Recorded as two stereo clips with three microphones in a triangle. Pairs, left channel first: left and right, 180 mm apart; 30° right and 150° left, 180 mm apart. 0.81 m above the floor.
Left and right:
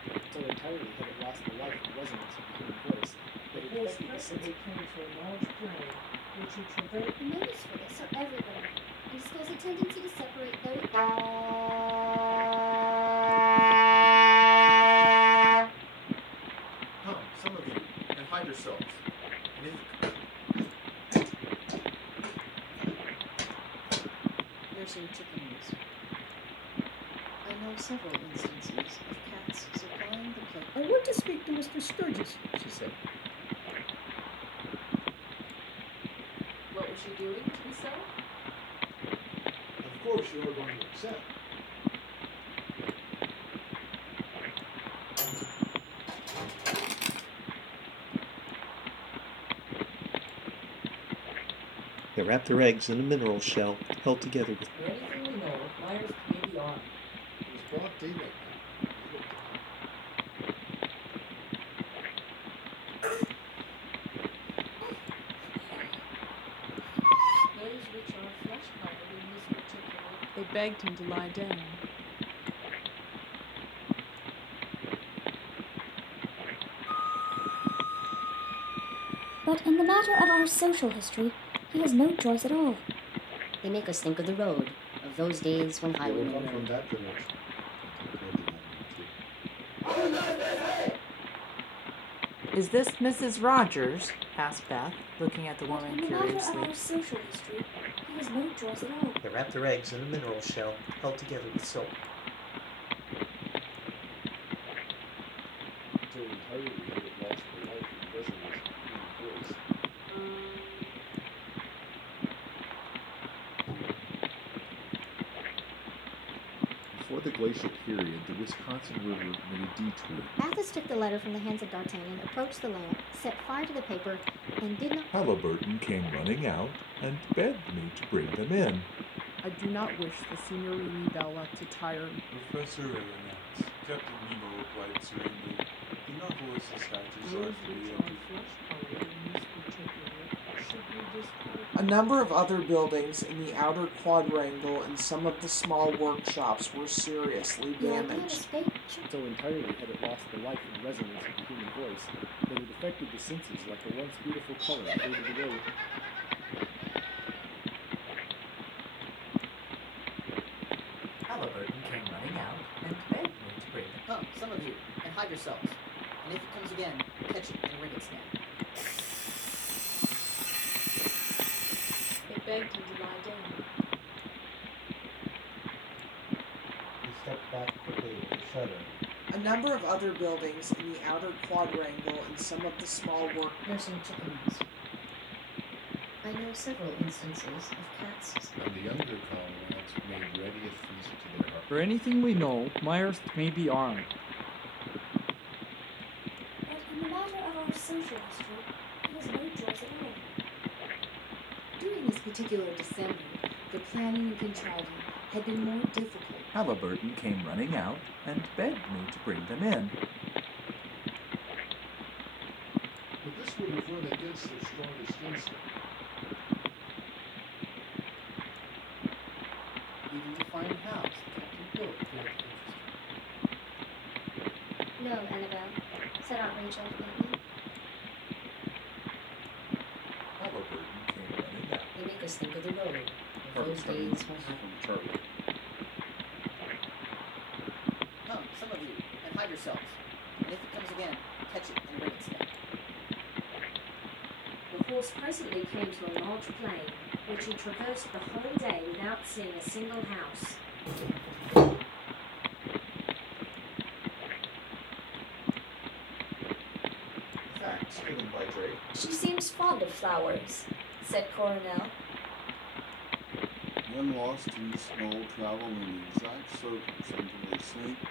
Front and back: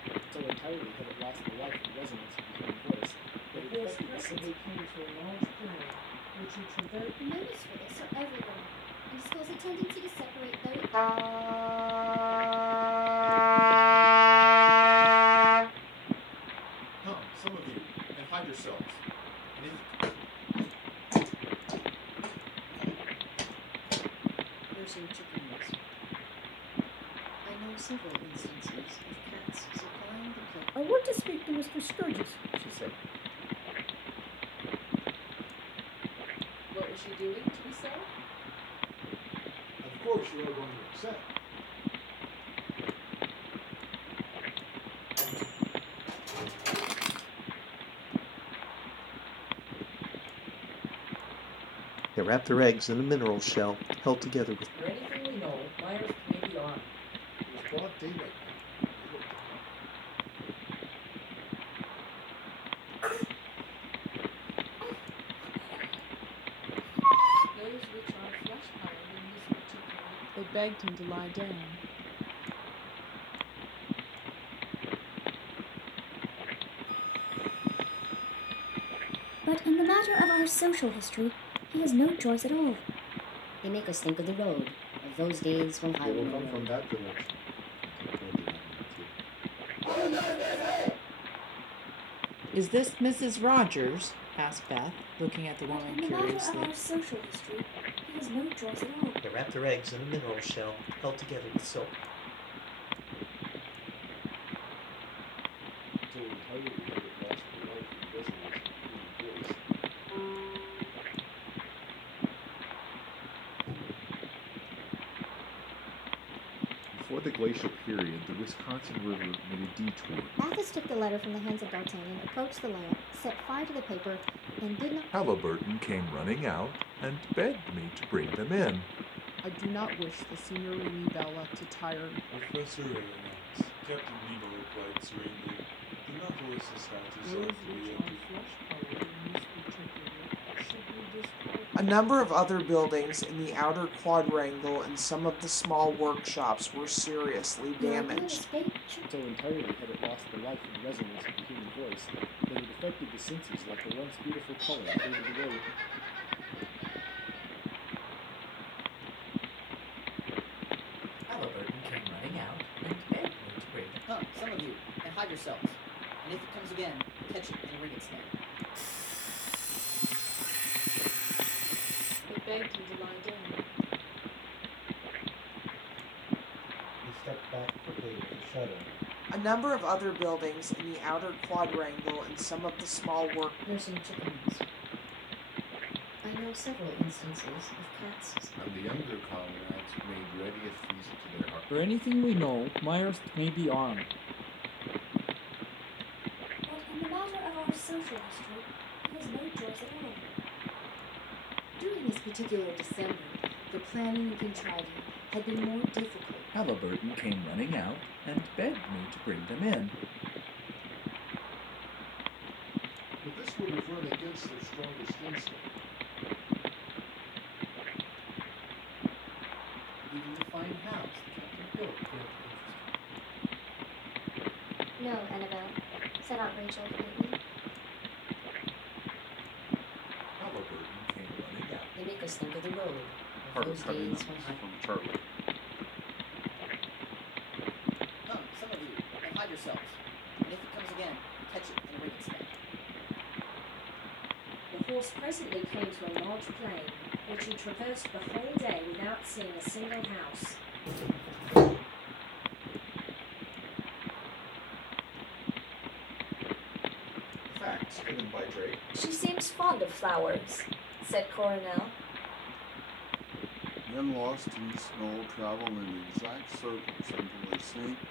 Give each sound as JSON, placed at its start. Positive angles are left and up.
{"t": 0.3, "sound": "a man speaking", "azimuth_deg": -155, "distance_m": 1.4}
{"t": 3.5, "sound": "a man speaking", "azimuth_deg": -160, "distance_m": 3.5}
{"t": 7.2, "sound": "a woman speaking", "azimuth_deg": -160, "distance_m": 5.5}
{"t": 10.9, "sound": "a trumpet", "azimuth_deg": -140, "distance_m": 2.5}
{"t": 17.0, "sound": "a man speaking", "azimuth_deg": -165, "distance_m": 5.0}
{"t": 20.0, "sound": "footsteps", "azimuth_deg": -120, "distance_m": 3.0}
{"t": 24.7, "sound": "a woman speaking", "azimuth_deg": -20, "distance_m": 1.9}
{"t": 30.8, "sound": "a man speaking", "azimuth_deg": 70, "distance_m": 0.7}
{"t": 36.7, "sound": "a woman speaking", "azimuth_deg": -170, "distance_m": 3.5}
{"t": 39.8, "sound": "a man speaking", "azimuth_deg": -145, "distance_m": 3.0}
{"t": 45.2, "sound": "a microwave", "azimuth_deg": -155, "distance_m": 4.0}
{"t": 46.7, "sound": "a pop", "azimuth_deg": -125, "distance_m": 1.0}
{"t": 52.2, "sound": "a man speaking", "azimuth_deg": -90, "distance_m": 0.5}
{"t": 54.8, "sound": "a man speaking", "azimuth_deg": -140, "distance_m": 4.0}
{"t": 57.5, "sound": "a man speaking", "azimuth_deg": -55, "distance_m": 1.6}
{"t": 63.0, "sound": "a baby crying", "azimuth_deg": -130, "distance_m": 3.0}
{"t": 67.5, "sound": "a woman speaking", "azimuth_deg": -150, "distance_m": 6.0}
{"t": 70.4, "sound": "a woman speaking", "azimuth_deg": 180, "distance_m": 0.6}
{"t": 76.9, "sound": "a flute", "azimuth_deg": 10, "distance_m": 0.5}
{"t": 79.5, "sound": "a woman speaking", "azimuth_deg": -25, "distance_m": 0.7}
{"t": 83.6, "sound": "a woman speaking", "azimuth_deg": -5, "distance_m": 1.0}
{"t": 86.0, "sound": "a man speaking", "azimuth_deg": -110, "distance_m": 2.0}
{"t": 89.8, "sound": "a shout", "azimuth_deg": -170, "distance_m": 3.0}
{"t": 92.5, "sound": "a woman speaking", "azimuth_deg": 165, "distance_m": 0.7}
{"t": 95.7, "sound": "a woman speaking", "azimuth_deg": -155, "distance_m": 2.5}
{"t": 99.2, "sound": "a man speaking", "azimuth_deg": 15, "distance_m": 1.7}
{"t": 106.1, "sound": "a man speaking", "azimuth_deg": -175, "distance_m": 4.5}
{"t": 110.1, "sound": "a piano", "azimuth_deg": -110, "distance_m": 2.5}
{"t": 113.7, "sound": "a cupboard door", "azimuth_deg": -170, "distance_m": 4.5}
{"t": 116.9, "sound": "a man speaking", "azimuth_deg": -130, "distance_m": 0.7}
{"t": 120.4, "sound": "a woman speaking", "azimuth_deg": 175, "distance_m": 0.8}
{"t": 125.1, "sound": "a man speaking", "azimuth_deg": 65, "distance_m": 0.6}
{"t": 129.4, "sound": "a woman speaking", "azimuth_deg": 25, "distance_m": 0.5}
{"t": 132.3, "sound": "a man speaking", "azimuth_deg": -165, "distance_m": 2.0}
{"t": 137.2, "sound": "a woman speaking", "azimuth_deg": -160, "distance_m": 1.5}
{"t": 141.8, "sound": "a woman speaking", "azimuth_deg": -120, "distance_m": 0.9}
{"t": 147.8, "sound": "a woman speaking", "azimuth_deg": -160, "distance_m": 1.9}
{"t": 149.1, "sound": "a man speaking", "azimuth_deg": -20, "distance_m": 0.8}
{"t": 154.6, "sound": "laughter", "azimuth_deg": -145, "distance_m": 5.0}
{"t": 161.3, "sound": "a man speaking", "azimuth_deg": -165, "distance_m": 3.0}
{"t": 164.1, "sound": "a man speaking", "azimuth_deg": -155, "distance_m": 1.9}
{"t": 168.8, "sound": "an alarm clock", "azimuth_deg": -35, "distance_m": 1.7}
{"t": 172.3, "sound": "a woman speaking", "azimuth_deg": -150, "distance_m": 3.0}
{"t": 177.0, "sound": "a man speaking", "azimuth_deg": -150, "distance_m": 6.0}
{"t": 179.3, "sound": "a woman speaking", "azimuth_deg": -125, "distance_m": 1.4}
{"t": 183.7, "sound": "a woman speaking", "azimuth_deg": -160, "distance_m": 3.0}
{"t": 188.6, "sound": "a man speaking", "azimuth_deg": -110, "distance_m": 2.5}
{"t": 191.7, "sound": "a man speaking", "azimuth_deg": -5, "distance_m": 0.7}
{"t": 196.7, "sound": "a woman speaking", "azimuth_deg": -145, "distance_m": 3.0}
{"t": 201.8, "sound": "a woman speaking", "azimuth_deg": -50, "distance_m": 2.0}
{"t": 206.5, "sound": "a man speaking", "azimuth_deg": -20, "distance_m": 1.0}
{"t": 213.2, "sound": "a man speaking", "azimuth_deg": -135, "distance_m": 4.0}
{"t": 220.1, "sound": "a man speaking", "azimuth_deg": -155, "distance_m": 5.5}
{"t": 225.0, "sound": "a woman speaking", "azimuth_deg": -140, "distance_m": 3.5}
{"t": 230.4, "sound": "a man speaking", "azimuth_deg": -155, "distance_m": 3.5}
{"t": 232.0, "sound": "a woman speaking", "azimuth_deg": -120, "distance_m": 3.0}
{"t": 233.6, "sound": "a man speaking", "azimuth_deg": -115, "distance_m": 1.3}
{"t": 238.3, "sound": "a man speaking", "azimuth_deg": 15, "distance_m": 2.0}
{"t": 244.7, "sound": "a man speaking", "azimuth_deg": -170, "distance_m": 3.0}
{"t": 250.9, "sound": "a doorbell", "azimuth_deg": -145, "distance_m": 2.5}
{"t": 257.5, "sound": "a man speaking", "azimuth_deg": -145, "distance_m": 3.5}
{"t": 258.9, "sound": "a woman speaking", "azimuth_deg": -130, "distance_m": 3.0}
{"t": 263.9, "sound": "a man speaking", "azimuth_deg": -135, "distance_m": 1.1}